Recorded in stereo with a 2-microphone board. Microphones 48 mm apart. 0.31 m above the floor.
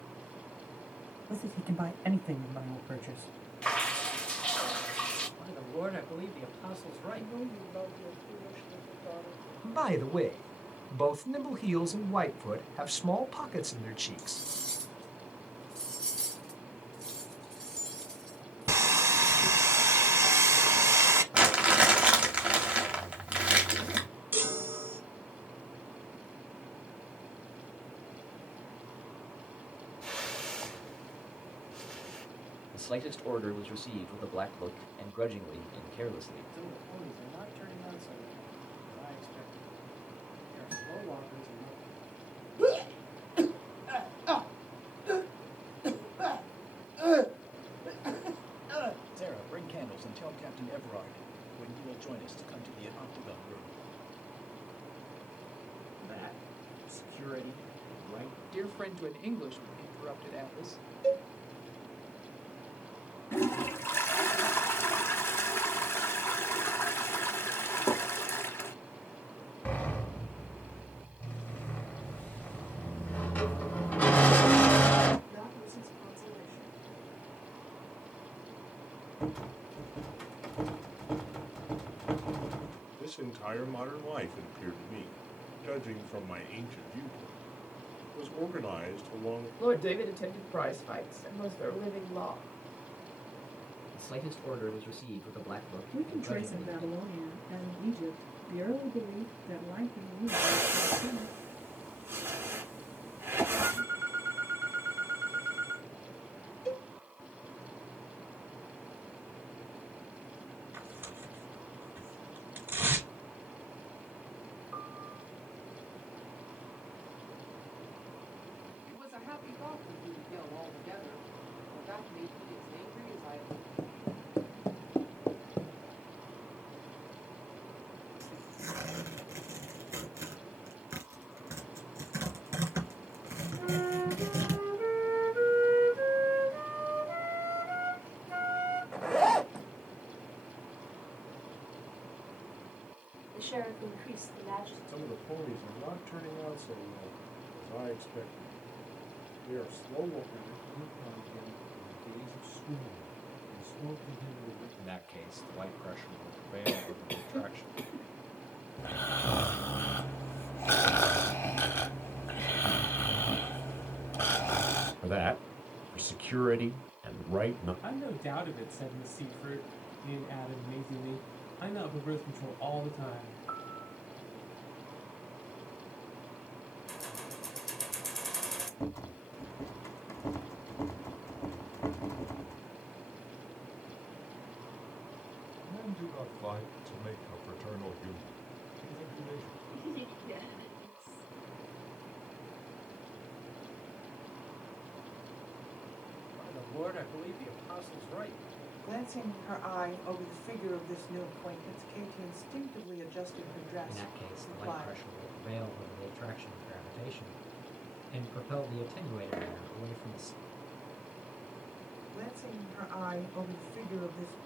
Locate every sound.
1.3 s a man speaking: 45° right (ahead or behind), 2.0 m
3.6 s dripping: 25° left (ahead or behind), 1.0 m
5.4 s a man speaking: 10° right (ahead or behind), 1.5 m
7.1 s a woman speaking: 15° left (ahead or behind), 1.1 m
9.6 s a man speaking: centre (ahead or behind), 0.9 m
14.2 s cutlery clinking: 15° left (ahead or behind), 1.7 m
18.7 s sawing: 75° right (ahead or behind), 0.6 m
21.3 s crumpling: 25° right (ahead or behind), 1.9 m
24.3 s a chime: 40° right (ahead or behind), 1.4 m
30.0 s a whoosh: 20° left (ahead or behind), 0.8 m
32.7 s a man speaking: 20° left (ahead or behind), 0.9 m
36.5 s a man speaking: 20° right (ahead or behind), 2.5 m
40.7 s a guitar: 35° right (ahead or behind), 3 m
42.6 s a shout: 30° right (ahead or behind), 1.8 m
49.2 s a man speaking: 20° left (ahead or behind), 1.1 m
56.0 s a man speaking: 60° right (ahead or behind), 3 m
58.5 s a woman speaking: 5° right (ahead or behind), 1.0 m
61.0 s a cowbell: 15° left (ahead or behind), 1.8 m
63.3 s a toilet flushing: 55° left (ahead or behind), 0.7 m
69.7 s a sliding door: 40° left (ahead or behind), 1.1 m
75.3 s a woman speaking: 45° right (ahead or behind), 3.5 m
79.2 s a rattle: 5° left (ahead or behind), 2 m
83.0 s a man speaking: 10° right (ahead or behind), 1.2 m
89.6 s a woman speaking: 40° left (ahead or behind), 1.4 m
94.0 s a man speaking: 30° left (ahead or behind), 1.7 m
95.9 s a woman speaking: 65° right (ahead or behind), 3.5 m
100.3 s a whoosh: 50° right (ahead or behind), 2 m
103.6 s a phone ringing: 55° right (ahead or behind), 2.0 m
106.7 s a cowbell: 15° left (ahead or behind), 1.4 m
110.7 s tearing paper: 45° right (ahead or behind), 4 m
114.7 s a piano: 30° right (ahead or behind), 0.9 m
118.9 s a woman speaking: 35° right (ahead or behind), 1.9 m
123.5 s footsteps: 60° left (ahead or behind), 1.2 m; by 125.7 s 30° left (ahead or behind), 0.5 m
128.2 s tearing paper: 75° right (ahead or behind), 2.5 m
133.6 s a flute: 45° right (ahead or behind), 3.5 m
138.9 s a zipper: 15° left (ahead or behind), 0.5 m
143.3 s a woman speaking: 30° right (ahead or behind), 2.5 m
144.9 s a man speaking: 55° left (ahead or behind), 1.8 m
150.3 s a man speaking: 55° right (ahead or behind), 3.5 m
154.8 s a man speaking: 5° left (ahead or behind), 1.5 m
156.7 s a cough: 40° left (ahead or behind), 1.3 m
158.8 s snoring: 55° left (ahead or behind), 0.7 m
165.0 s a man speaking: 35° right (ahead or behind), 1.0 m
167.8 s a man speaking: 55° left (ahead or behind), 2.5 m
173.5 s a piano: 55° left (ahead or behind), 0.6 m
176.9 s keys jangling: 10° left (ahead or behind), 0.9 m
178.8 s a rattle: 75° left (ahead or behind), 0.7 m
185.7 s a man speaking: 5° right (ahead or behind), 1.1 m
189.7 s a woman speaking: 55° right (ahead or behind), 2.5 m
196.4 s a man speaking: 30° left (ahead or behind), 1.6 m
198.8 s a woman speaking: 50° left (ahead or behind), 2.5 m
203.9 s a man speaking: 15° left (ahead or behind), 1.5 m
209.3 s a dropped coin: 20° left (ahead or behind), 1.4 m
212.1 s a woman speaking: 50° right (ahead or behind), 3 m